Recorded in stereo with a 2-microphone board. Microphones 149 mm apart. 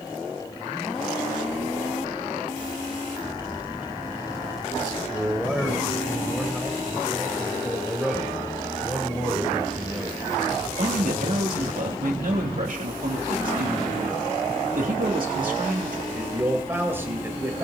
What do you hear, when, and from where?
5.1 s a man speaking: centre (ahead or behind), 4 m
10.8 s a man speaking: 70° right (ahead or behind), 3 m
16.1 s a man speaking: 15° right (ahead or behind), 3 m